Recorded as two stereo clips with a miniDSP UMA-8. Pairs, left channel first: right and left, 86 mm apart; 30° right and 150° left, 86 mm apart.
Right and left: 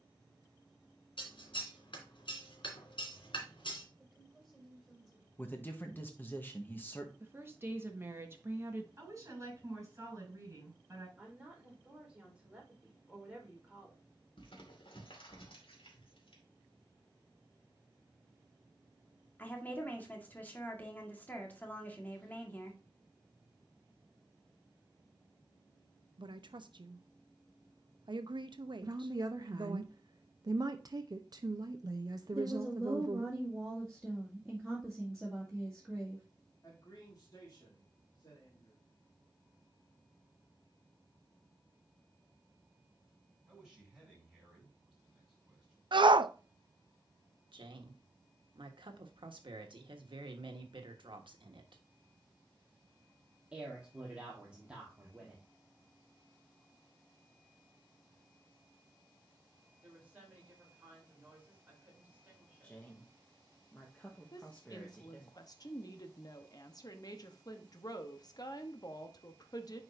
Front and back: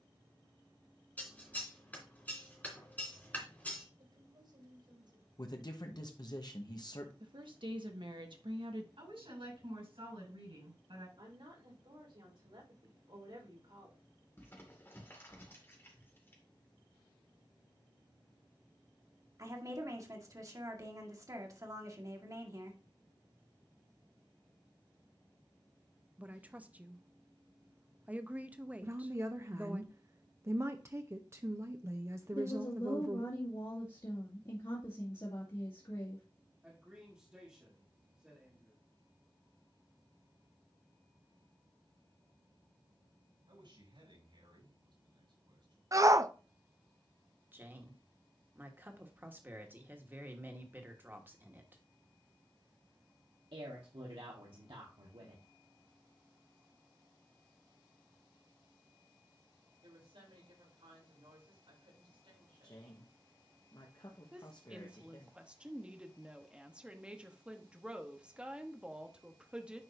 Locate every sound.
1.2 s scissors: 100° right, 2.5 m
4.0 s a woman speaking: straight behind, 6 m
5.4 s a man speaking: 30° right, 1.0 m
7.2 s a woman speaking: 150° left, 1.4 m
9.0 s a woman speaking: 145° left, 6 m
11.2 s a woman speaking: 165° left, 4 m
14.4 s crumpling: 95° right, 2 m
19.4 s a woman speaking: 160° right, 1.8 m
26.2 s a woman speaking: 80° left, 0.7 m
28.8 s a woman speaking: 105° left, 0.6 m
32.3 s a woman speaking: 5° left, 1.9 m
36.6 s a man speaking: 135° right, 2 m
43.5 s a man speaking: 170° left, 6 m
45.9 s a shout: 100° left, 0.5 m
47.5 s a woman speaking: 85° left, 1.3 m
53.5 s a man speaking: 165° left, 1.6 m
59.8 s a woman speaking: 160° left, 4 m
62.6 s a woman speaking: 20° right, 1.2 m
64.3 s a woman speaking: 130° right, 1.0 m